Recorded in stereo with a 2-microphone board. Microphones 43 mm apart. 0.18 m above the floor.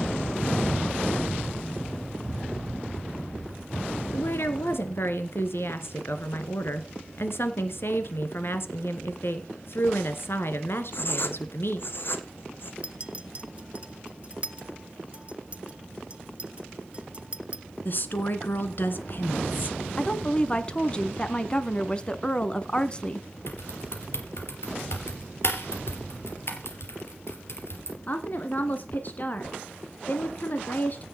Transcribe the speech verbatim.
The waiter wasn't very enthusiastic over my order, and something saved me from asking him if they threw in a side of mashed potatoes with the meat. The story girl does penance. I don't believe I told you that my governor was the Earl of Ardsley. Often it was almost pitch dark. Then would come a grayish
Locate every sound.
4.1 s a woman speaking: 60° left (ahead or behind), 2.5 m
10.9 s writing: 55° left (ahead or behind), 1.8 m
12.8 s a clink: 30° right (ahead or behind), 1.0 m
17.9 s a woman speaking: 45° left (ahead or behind), 2.5 m
20.0 s a woman speaking: 20° left (ahead or behind), 1.6 m
23.5 s typing on a keyboard: 60° left (ahead or behind), 4.5 m
28.1 s a woman speaking: 40° left (ahead or behind), 1.6 m